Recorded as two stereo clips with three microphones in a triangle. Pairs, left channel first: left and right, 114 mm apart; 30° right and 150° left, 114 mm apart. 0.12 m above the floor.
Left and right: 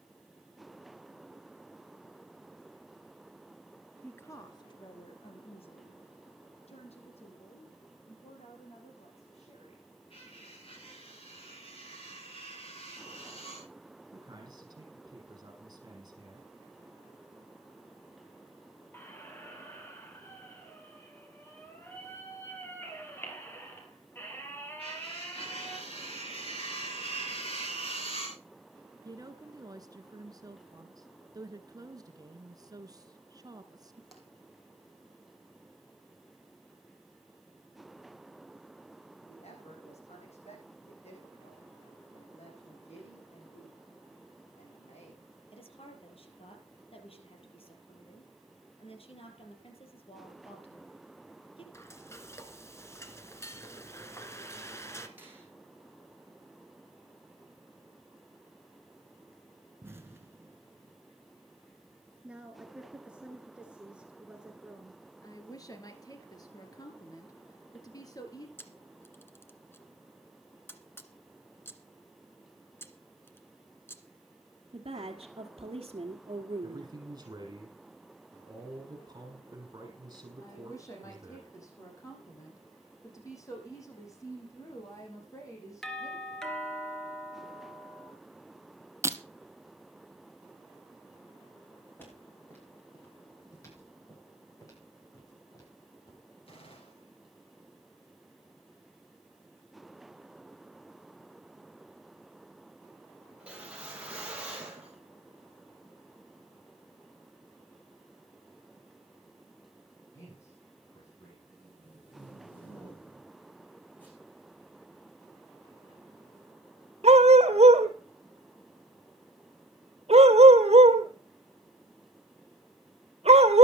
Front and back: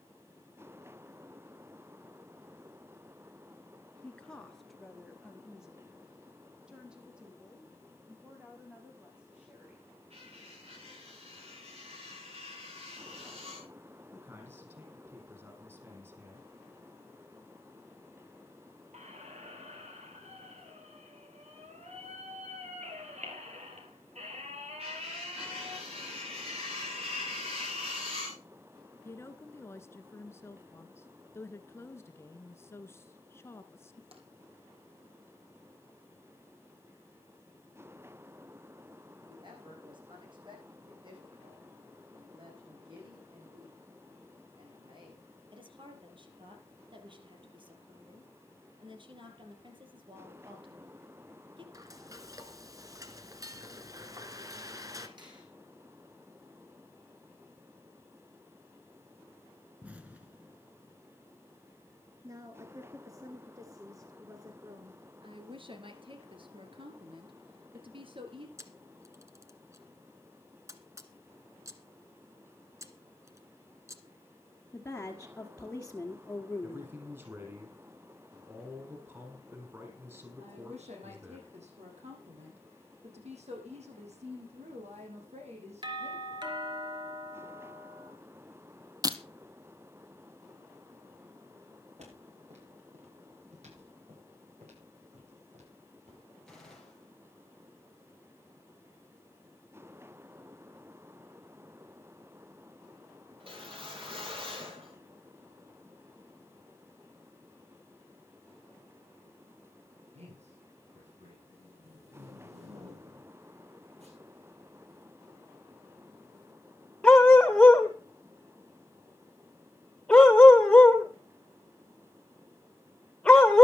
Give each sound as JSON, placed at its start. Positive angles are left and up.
{"t": 4.0, "sound": "a woman speaking", "azimuth_deg": 25, "distance_m": 1.1}
{"t": 10.1, "sound": "cutlery clinking", "azimuth_deg": 125, "distance_m": 9.5}
{"t": 14.1, "sound": "a man speaking", "azimuth_deg": -145, "distance_m": 5.5}
{"t": 18.9, "sound": "a squeak", "azimuth_deg": 160, "distance_m": 3.5}
{"t": 24.8, "sound": "cutlery clinking", "azimuth_deg": 125, "distance_m": 9.5}
{"t": 29.1, "sound": "a woman speaking", "azimuth_deg": -80, "distance_m": 1.3}
{"t": 34.1, "sound": "tapping", "azimuth_deg": 180, "distance_m": 3.0}
{"t": 39.3, "sound": "a woman speaking", "azimuth_deg": 105, "distance_m": 6.5}
{"t": 45.5, "sound": "a woman speaking", "azimuth_deg": 115, "distance_m": 3.5}
{"t": 51.7, "sound": "frying", "azimuth_deg": 130, "distance_m": 1.7}
{"t": 55.2, "sound": "a finger snap", "azimuth_deg": -160, "distance_m": 6.5}
{"t": 59.8, "sound": "an explosion", "azimuth_deg": -140, "distance_m": 1.8}
{"t": 62.2, "sound": "a woman speaking", "azimuth_deg": -165, "distance_m": 1.4}
{"t": 65.2, "sound": "a woman speaking", "azimuth_deg": 135, "distance_m": 2.0}
{"t": 68.6, "sound": "a camera shutter", "azimuth_deg": 135, "distance_m": 1.5}
{"t": 74.7, "sound": "a woman speaking", "azimuth_deg": -105, "distance_m": 1.7}
{"t": 76.6, "sound": "a man speaking", "azimuth_deg": -145, "distance_m": 5.0}
{"t": 80.4, "sound": "a woman speaking", "azimuth_deg": 150, "distance_m": 6.0}
{"t": 85.8, "sound": "a doorbell", "azimuth_deg": 175, "distance_m": 3.0}
{"t": 89.0, "sound": "breaking glass", "azimuth_deg": -155, "distance_m": 1.1}
{"t": 92.0, "sound": "footsteps", "azimuth_deg": 160, "distance_m": 8.5}
{"t": 96.5, "sound": "a gunshot", "azimuth_deg": 60, "distance_m": 5.5}
{"t": 103.4, "sound": "a whoosh", "azimuth_deg": -170, "distance_m": 4.5}
{"t": 110.1, "sound": "a man speaking", "azimuth_deg": 155, "distance_m": 6.5}
{"t": 111.5, "sound": "tape being pulled", "azimuth_deg": 165, "distance_m": 8.5}
{"t": 117.0, "sound": "a dog barking", "azimuth_deg": -110, "distance_m": 1.9}